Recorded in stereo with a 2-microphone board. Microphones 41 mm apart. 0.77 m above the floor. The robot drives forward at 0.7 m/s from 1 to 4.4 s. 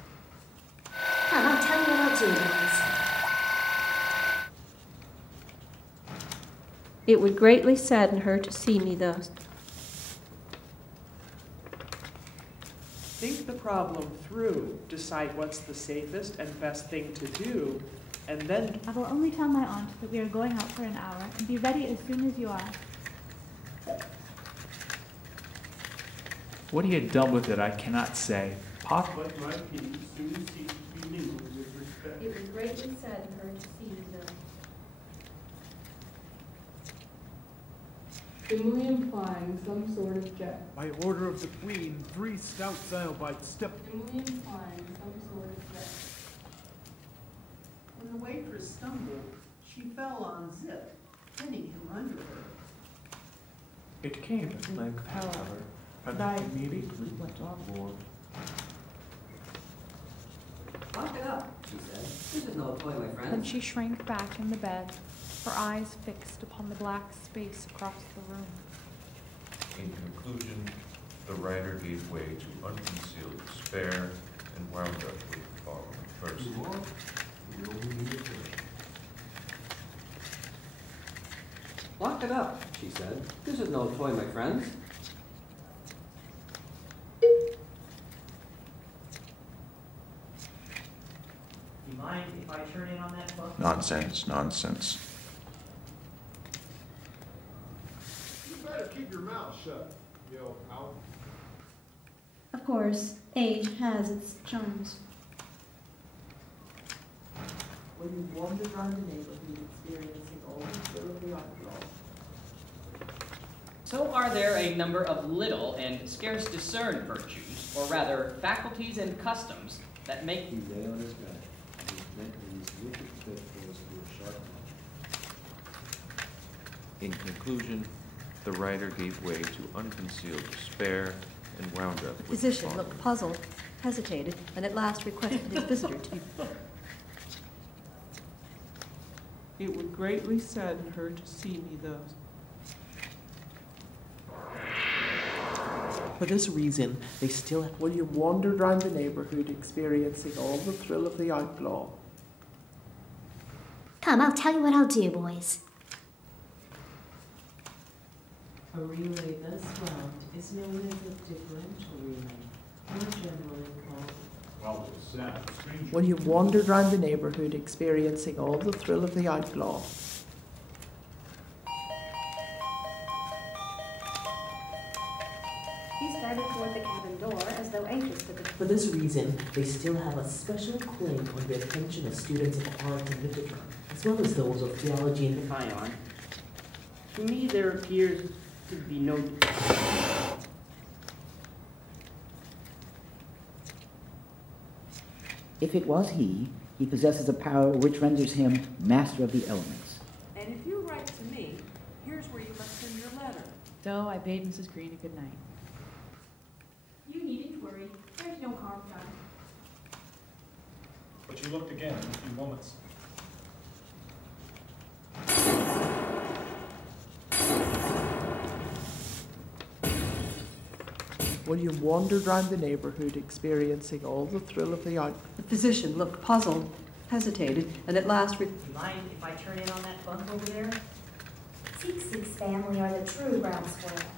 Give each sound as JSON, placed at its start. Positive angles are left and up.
{"t": 1.3, "sound": "a woman speaking", "side_deg": 15, "distance_m": 2.5}
{"t": 7.1, "sound": "a woman speaking", "side_deg": 15, "distance_m": 0.6}
{"t": 13.2, "sound": "a woman speaking", "side_deg": 10, "distance_m": 1.4}
{"t": 18.9, "sound": "a woman speaking", "side_deg": 40, "distance_m": 0.6}
{"t": 23.9, "sound": "a pop", "side_deg": -80, "distance_m": 6.0}
{"t": 26.7, "sound": "a man speaking", "side_deg": 15, "distance_m": 0.9}
{"t": 29.1, "sound": "a man speaking", "side_deg": -70, "distance_m": 6.0}
{"t": 32.2, "sound": "a woman speaking", "side_deg": -40, "distance_m": 4.0}
{"t": 38.5, "sound": "a woman speaking", "side_deg": -35, "distance_m": 2.0}
{"t": 40.8, "sound": "a man speaking", "side_deg": 60, "distance_m": 0.7}
{"t": 43.8, "sound": "a woman speaking", "side_deg": 10, "distance_m": 4.0}
{"t": 48.0, "sound": "a woman speaking", "side_deg": -55, "distance_m": 4.5}
{"t": 54.0, "sound": "a woman speaking", "side_deg": 35, "distance_m": 1.2}
{"t": 60.9, "sound": "a man speaking", "side_deg": -80, "distance_m": 8.0}
{"t": 63.3, "sound": "a woman speaking", "side_deg": 15, "distance_m": 0.8}
{"t": 69.8, "sound": "a man speaking", "side_deg": 5, "distance_m": 3.0}
{"t": 76.3, "sound": "a man speaking", "side_deg": -45, "distance_m": 6.5}
{"t": 82.0, "sound": "a man speaking", "side_deg": -10, "distance_m": 1.3}
{"t": 87.2, "sound": "a cowbell", "side_deg": -40, "distance_m": 0.9}
{"t": 91.8, "sound": "a man speaking", "side_deg": -70, "distance_m": 4.5}
{"t": 93.6, "sound": "a man speaking", "side_deg": -20, "distance_m": 0.8}
{"t": 98.5, "sound": "a man speaking", "side_deg": -40, "distance_m": 2.0}
{"t": 102.5, "sound": "a woman speaking", "side_deg": -30, "distance_m": 1.9}
{"t": 108.0, "sound": "a woman speaking", "side_deg": -45, "distance_m": 5.0}
{"t": 113.9, "sound": "a man speaking", "side_deg": -30, "distance_m": 1.9}
{"t": 120.5, "sound": "a man speaking", "side_deg": 5, "distance_m": 2.0}
{"t": 127.0, "sound": "a man speaking", "side_deg": 25, "distance_m": 0.7}
{"t": 132.2, "sound": "a woman speaking", "side_deg": 20, "distance_m": 0.8}
{"t": 135.2, "sound": "a giggle", "side_deg": -25, "distance_m": 1.4}
{"t": 139.6, "sound": "a woman speaking", "side_deg": -10, "distance_m": 1.1}
{"t": 144.3, "sound": "a whoosh", "side_deg": -5, "distance_m": 1.8}
{"t": 146.2, "sound": "a woman speaking", "side_deg": 25, "distance_m": 0.7}
{"t": 147.8, "sound": "a woman speaking", "side_deg": 60, "distance_m": 1.1}
{"t": 154.0, "sound": "a woman speaking", "side_deg": 10, "distance_m": 0.8}
{"t": 158.7, "sound": "a woman speaking", "side_deg": -85, "distance_m": 6.5}
{"t": 164.6, "sound": "a man speaking", "side_deg": -85, "distance_m": 8.0}
{"t": 165.9, "sound": "a woman speaking", "side_deg": -5, "distance_m": 0.8}
{"t": 171.7, "sound": "a ringtone", "side_deg": -45, "distance_m": 2.5}
{"t": 176.0, "sound": "a woman speaking", "side_deg": 70, "distance_m": 1.9}
{"t": 178.6, "sound": "a woman speaking", "side_deg": -10, "distance_m": 2.0}
{"t": 185.5, "sound": "a man speaking", "side_deg": -40, "distance_m": 1.5}
{"t": 189.4, "sound": "a drawer", "side_deg": -25, "distance_m": 0.6}
{"t": 195.6, "sound": "a man speaking", "side_deg": -40, "distance_m": 0.5}
{"t": 200.3, "sound": "a woman speaking", "side_deg": 75, "distance_m": 1.8}
{"t": 203.8, "sound": "a woman speaking", "side_deg": -25, "distance_m": 0.8}
{"t": 207.1, "sound": "a woman speaking", "side_deg": -80, "distance_m": 8.0}
{"t": 211.3, "sound": "a man speaking", "side_deg": -20, "distance_m": 3.5}
{"t": 215.3, "sound": "an explosion", "side_deg": 55, "distance_m": 0.8}
{"t": 221.5, "sound": "a woman speaking", "side_deg": 20, "distance_m": 0.6}
{"t": 225.4, "sound": "a woman speaking", "side_deg": 30, "distance_m": 1.1}
{"t": 228.6, "sound": "a man speaking", "side_deg": -60, "distance_m": 4.0}
{"t": 231.8, "sound": "a woman speaking", "side_deg": -60, "distance_m": 4.5}